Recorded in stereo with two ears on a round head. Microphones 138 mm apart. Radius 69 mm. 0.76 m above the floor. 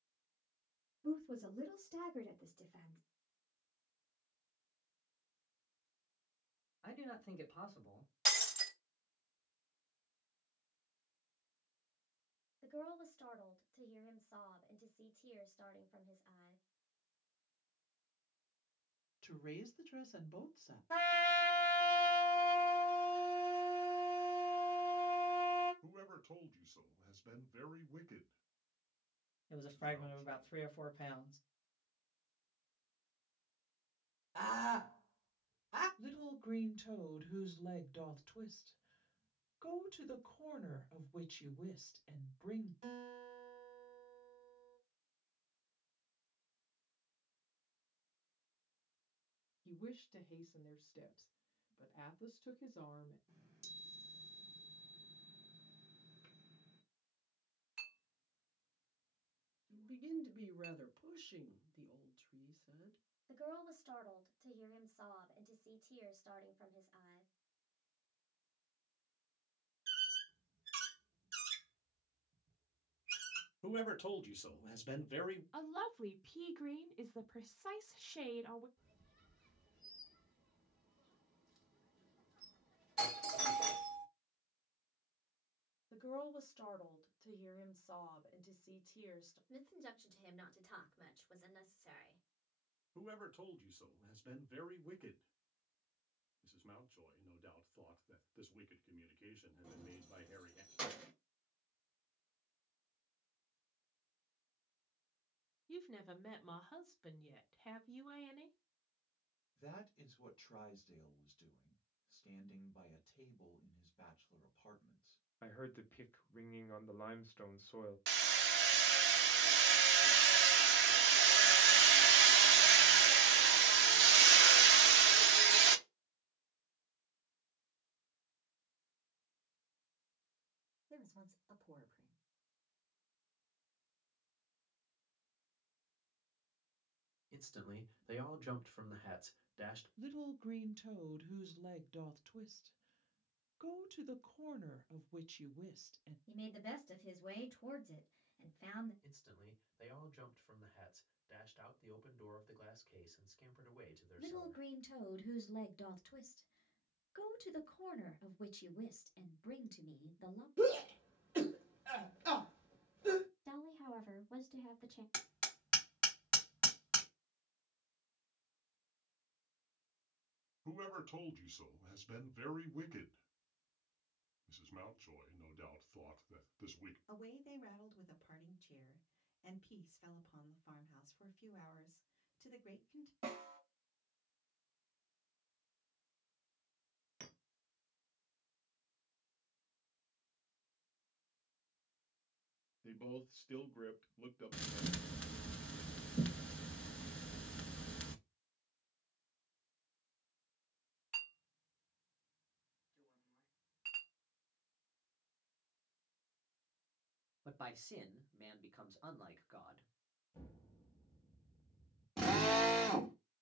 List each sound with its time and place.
1.0 s a woman speaking: 35° right (ahead or behind), 0.9 m; by 3.0 s centre (ahead or behind), 1.5 m
6.8 s a man speaking: 10° left (ahead or behind), 1.6 m
8.2 s breaking glass: 5° left (ahead or behind), 1.7 m
12.6 s a woman speaking: 15° left (ahead or behind), 1.5 m
19.2 s a woman speaking: 50° left (ahead or behind), 0.9 m
20.9 s a trumpet: 15° left (ahead or behind), 1.0 m
25.8 s a man speaking: 20° right (ahead or behind), 0.7 m
29.5 s a man speaking: 30° left (ahead or behind), 0.7 m
34.4 s a scream: 45° right (ahead or behind), 1.4 m
36.0 s a woman speaking: 10° left (ahead or behind), 1.4 m
42.8 s a guitar: 45° right (ahead or behind), 1.4 m
49.6 s a woman speaking: 35° left (ahead or behind), 0.8 m
53.3 s a chime: 20° right (ahead or behind), 1.4 m
57.8 s a clink: 5° right (ahead or behind), 1.0 m
59.7 s a woman speaking: 30° right (ahead or behind), 0.9 m
63.3 s a woman speaking: 25° right (ahead or behind), 1.3 m
69.9 s a squeak: 70° right (ahead or behind), 0.6 m
73.6 s a man speaking: 40° left (ahead or behind), 0.8 m
75.5 s a woman speaking: centre (ahead or behind), 0.5 m
78.8 s a squeak: 5° right (ahead or behind), 1.3 m
83.0 s a doorbell: centre (ahead or behind), 1.8 m
85.9 s a woman speaking: 25° left (ahead or behind), 1.0 m
89.5 s a woman speaking: 5° left (ahead or behind), 1.4 m
93.0 s a man speaking: 10° right (ahead or behind), 1.0 m
99.6 s keys jangling: 5° right (ahead or behind), 0.9 m
105.7 s a woman speaking: centre (ahead or behind), 0.7 m
109.6 s a man speaking: 30° left (ahead or behind), 1.0 m
115.4 s a man speaking: 10° left (ahead or behind), 0.5 m
118.1 s hammering: 80° right, 0.6 m
130.9 s a woman speaking: 10° right (ahead or behind), 1.7 m
137.3 s a man speaking: 40° right (ahead or behind), 1.2 m
140.0 s a woman speaking: 50° right (ahead or behind), 0.5 m
146.3 s a woman speaking: 20° left (ahead or behind), 1.0 m
149.0 s a man speaking: 10° left (ahead or behind), 1.5 m
154.2 s a woman speaking: 65° left (ahead or behind), 0.8 m
160.6 s a shout: 10° right (ahead or behind), 1.2 m
163.4 s a woman speaking: 5° left (ahead or behind), 1.8 m
165.1 s hammering: 5° left (ahead or behind), 1.7 m
170.7 s a man speaking: 25° right (ahead or behind), 1.0 m
177.1 s a woman speaking: 45° left (ahead or behind), 1.0 m
183.2 s a snare drum: 35° right (ahead or behind), 1.7 m
187.2 s a clink: 50° right (ahead or behind), 1.4 m
192.8 s a man speaking: 10° left (ahead or behind), 0.8 m
194.5 s a thud: 10° left (ahead or behind), 0.8 m
201.1 s a clink: 10° left (ahead or behind), 1.6 m
207.4 s a man speaking: 15° right (ahead or behind), 0.8 m
210.3 s an explosion: 15° left (ahead or behind), 0.7 m
212.2 s a drill: centre (ahead or behind), 1.5 m